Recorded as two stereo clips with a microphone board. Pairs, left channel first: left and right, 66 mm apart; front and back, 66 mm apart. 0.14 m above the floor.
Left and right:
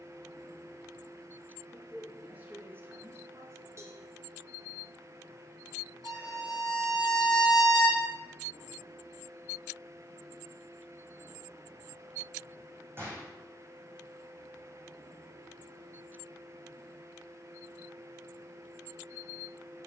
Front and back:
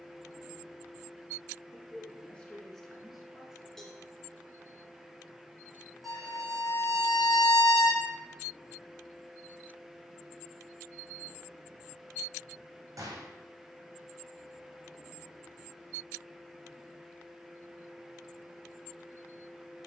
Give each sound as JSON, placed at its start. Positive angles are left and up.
{"t": 1.7, "sound": "a man speaking", "azimuth_deg": -10, "distance_m": 1.5}
{"t": 3.8, "sound": "a cowbell", "azimuth_deg": -80, "distance_m": 2.5}
{"t": 6.0, "sound": "a violin", "azimuth_deg": -90, "distance_m": 4.0}
{"t": 13.0, "sound": "a gunshot", "azimuth_deg": -145, "distance_m": 3.5}